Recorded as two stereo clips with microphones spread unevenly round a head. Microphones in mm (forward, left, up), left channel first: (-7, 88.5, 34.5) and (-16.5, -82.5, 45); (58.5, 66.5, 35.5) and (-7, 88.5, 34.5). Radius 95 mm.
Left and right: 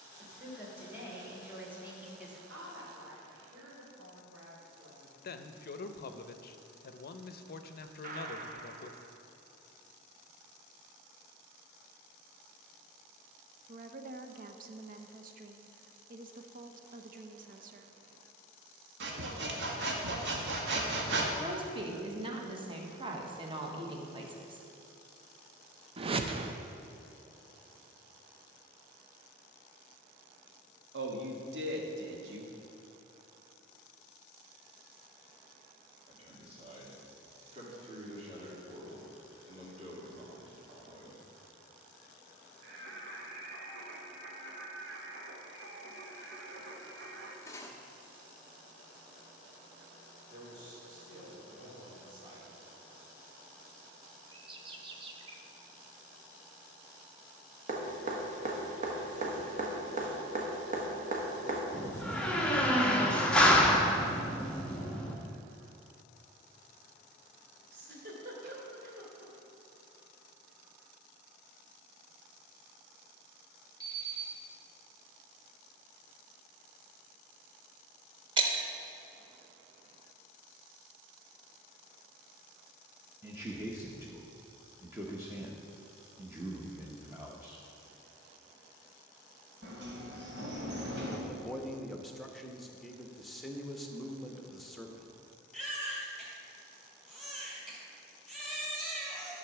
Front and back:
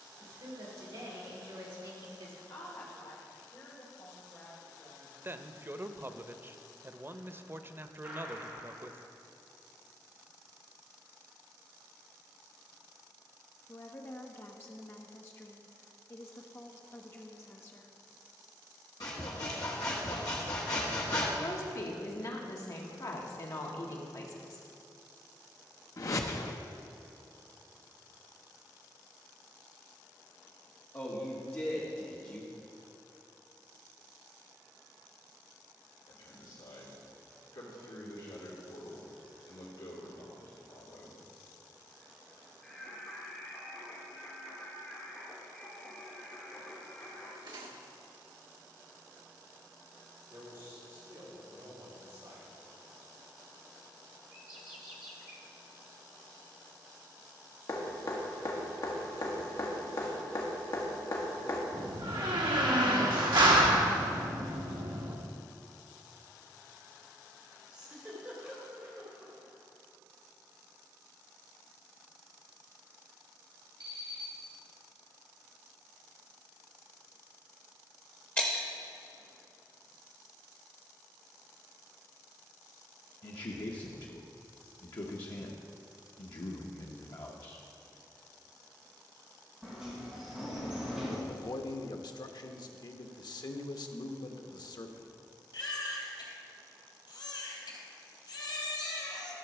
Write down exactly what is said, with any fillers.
The truth of today enjoys making his avatar. Here's a phonograph record. Then Fyodor Pavlovich had one misfortune after another to put up with. Wherever there are gaps in the manifest dream, it is the fault of the dream censor. Roast beef is not the same price in all eating places. Oh, you did, did you? I turned aside, struck through the shattered portal, and looked over the mountains to follow. There was still no one in sight. And she hastened to him, and took his hand, and drew him into the palace. Avoiding the obstructions, gave it the sinuous movement of the serpent.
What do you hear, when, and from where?
0.2 s a woman speaking: 170° right, 3 m; by 2.4 s straight behind, 1.5 m
2.5 s a woman speaking: 80° right, 2.5 m
5.2 s a man speaking: 105° left, 0.7 m
8.0 s a gunshot: 135° right, 0.9 m
13.7 s a woman speaking: 70° right, 0.8 m
19.0 s sawing: 70° right, 1.3 m
21.4 s a woman speaking: 35° right, 1.3 m
26.0 s a whoosh: 40° right, 0.6 m
30.9 s a man speaking: 85° right, 1.4 m
36.1 s a man speaking: 35° right, 2.5 m
42.6 s singing: 95° right, 1.5 m
47.5 s cutlery clinking: 160° left, 1.0 m
50.3 s a man speaking: 160° right, 3.5 m
54.3 s a bird: 150° right, 0.7 m
57.7 s dripping: 50° right, 1.4 m
61.7 s a door slam: 170° left, 1.1 m
67.7 s a giggle: 125° right, 2 m
73.8 s an alarm clock: 160° right, 2.5 m
78.4 s breaking glass: 75° right, 0.6 m
83.2 s a man speaking: 15° right, 0.9 m
89.6 s a sliding door: 115° right, 2.5 m
91.3 s a man speaking: straight ahead, 0.9 m
95.5 s a baby crying: 5° right, 3 m